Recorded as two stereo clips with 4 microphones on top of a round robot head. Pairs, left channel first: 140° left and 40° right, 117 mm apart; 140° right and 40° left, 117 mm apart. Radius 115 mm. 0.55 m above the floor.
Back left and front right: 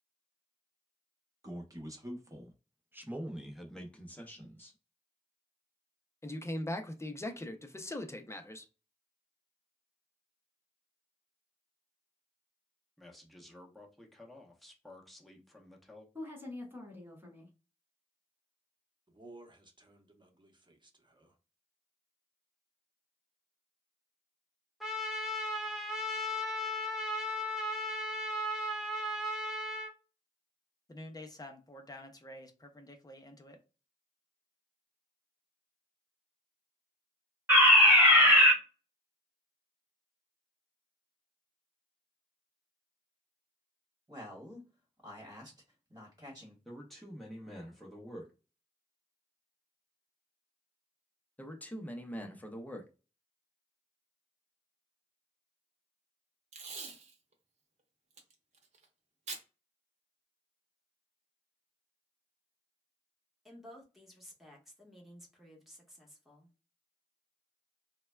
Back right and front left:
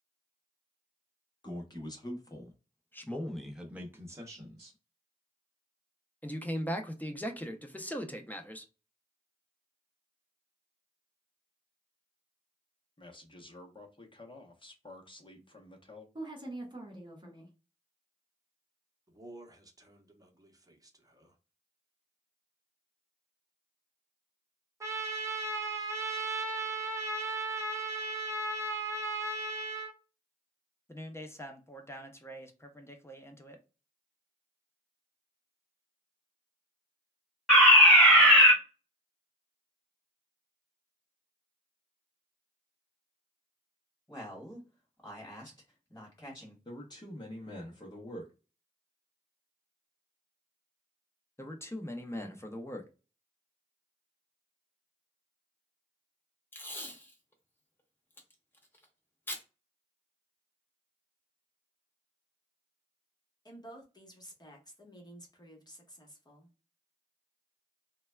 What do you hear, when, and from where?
1.4 s a man speaking: 95° right, 1.2 m; by 4.8 s 80° left, 0.9 m
6.2 s a man speaking: 160° left, 0.6 m
13.0 s a man speaking: 130° right, 0.8 m
16.1 s a woman speaking: 25° left, 1.4 m
19.1 s a man speaking: 10° right, 0.9 m
24.8 s a trumpet: 45° left, 1.0 m
30.9 s a man speaking: 165° left, 0.7 m
37.5 s a fire alarm: 65° right, 1.8 m
44.1 s a man speaking: 80° right, 1.7 m
46.6 s a man speaking: 135° right, 0.8 m
51.4 s a man speaking: 165° right, 0.7 m
56.5 s tape being pulled: 65° right, 0.6 m
63.5 s a woman speaking: 125° right, 1.2 m